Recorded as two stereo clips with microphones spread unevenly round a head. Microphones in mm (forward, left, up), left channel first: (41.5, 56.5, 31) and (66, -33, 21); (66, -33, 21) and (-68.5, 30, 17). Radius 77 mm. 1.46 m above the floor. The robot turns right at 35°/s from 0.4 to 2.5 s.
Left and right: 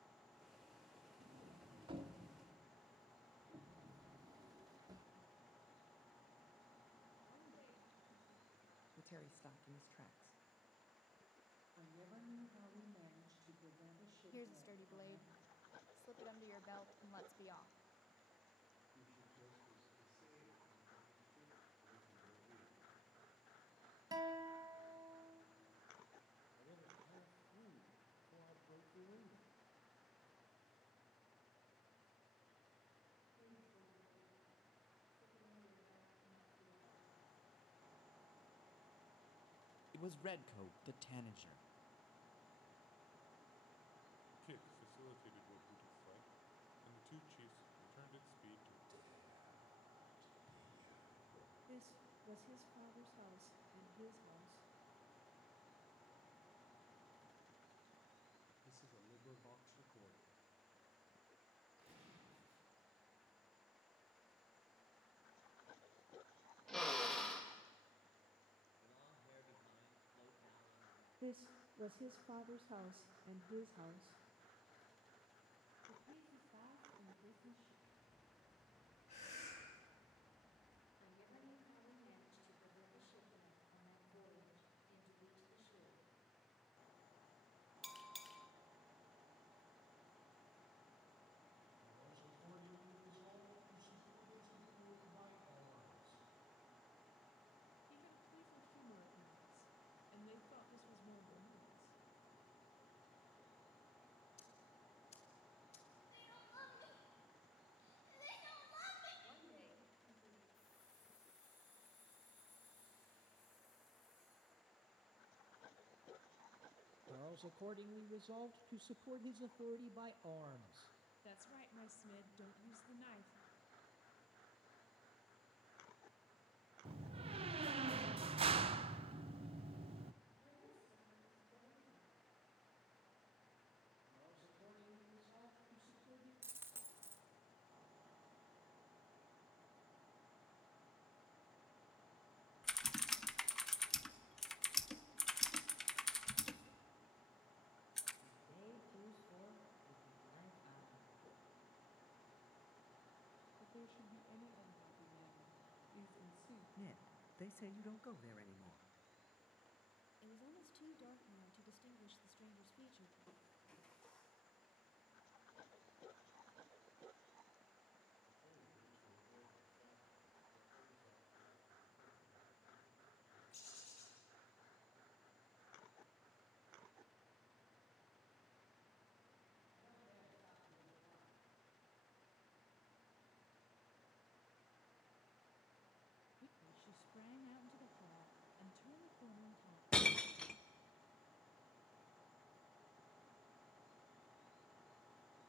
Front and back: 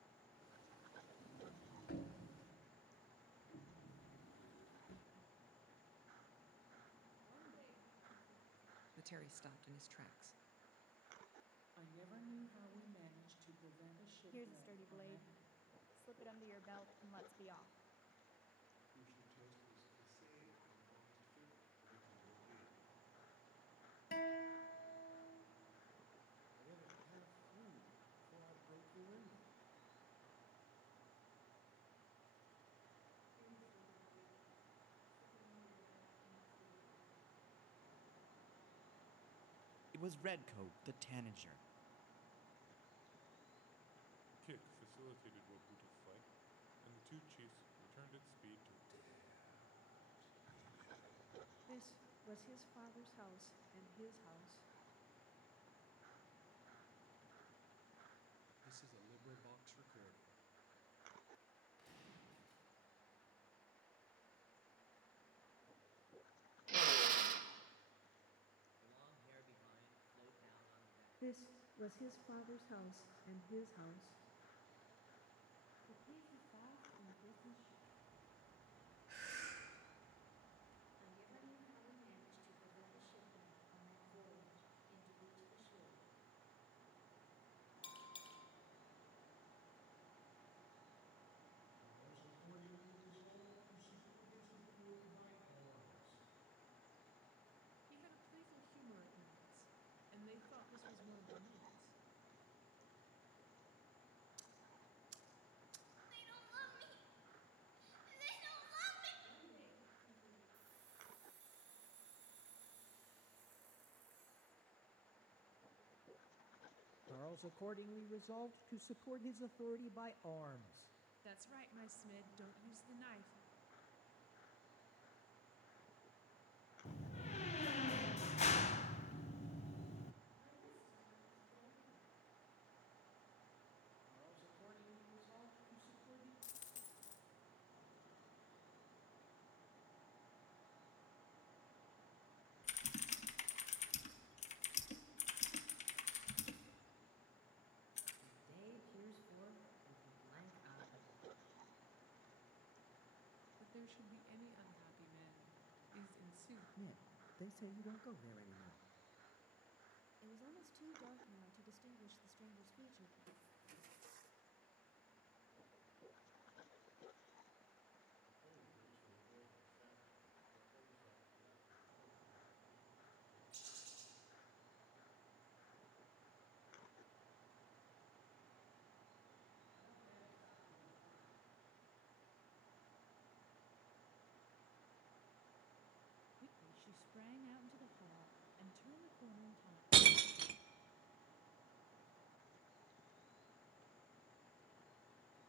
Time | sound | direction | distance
1.2 | a sliding door | 75° right | 1.9 m
7.2 | a woman speaking | 105° left | 3.5 m
9.0 | a woman speaking | straight behind | 0.9 m
11.8 | a woman speaking | 140° right | 2.5 m
14.3 | a woman speaking | 50° left | 1.0 m
18.8 | a man speaking | 160° right | 5 m
24.1 | a guitar | 35° right | 2 m
26.6 | a man speaking | 115° left | 1.8 m
33.4 | a woman speaking | 145° left | 5.5 m
39.9 | a man speaking | 125° left | 0.6 m
44.3 | a man speaking | 105° left | 1.2 m
48.9 | whispering | 40° right | 7 m
51.7 | a woman speaking | 110° right | 1.3 m
58.6 | a man speaking | 175° left | 1.5 m
61.8 | a gunshot | 110° right | 9 m
66.7 | a drill | 170° right | 1.8 m
68.8 | a man speaking | 130° left | 2 m
71.2 | a woman speaking | 50° right | 0.9 m
75.9 | a woman speaking | 80° right | 2 m
77.8 | breathing | 135° left | 8 m
81.0 | a woman speaking | 105° left | 5.5 m
87.8 | a bell | 20° left | 1.5 m
91.8 | a man speaking | 35° right | 9.5 m
97.9 | a woman speaking | 120° left | 1.7 m
104.4 | ticking | 145° left | 1.6 m
106.1 | crying | 175° left | 2.5 m
109.2 | a woman speaking | 25° left | 5 m
110.5 | keys jangling | 165° left | 8 m
117.1 | a man speaking | 95° right | 0.6 m
121.2 | a woman speaking | 120° left | 1.4 m
126.8 | a door slam | 65° right | 0.6 m
130.4 | a woman speaking | 175° right | 7 m
134.1 | a man speaking | 125° right | 4 m
136.4 | a dropped coin | 15° right | 1.4 m
142.6 | typing on a keyboard | 20° left | 1.2 m
148.2 | a man speaking | 160° left | 2.5 m
153.6 | a woman speaking | 165° left | 2 m
156.8 | a man speaking | 40° left | 1.2 m
160.2 | a woman speaking | 85° left | 1.4 m
163.2 | crushing | 170° right | 1.4 m
168.2 | a man speaking | 105° left | 6.5 m
173.5 | a bird | 145° left | 8.5 m
179.7 | a man speaking | 175° right | 8.5 m
186.4 | a woman speaking | 110° left | 0.6 m
189.9 | breaking glass | 170° left | 0.6 m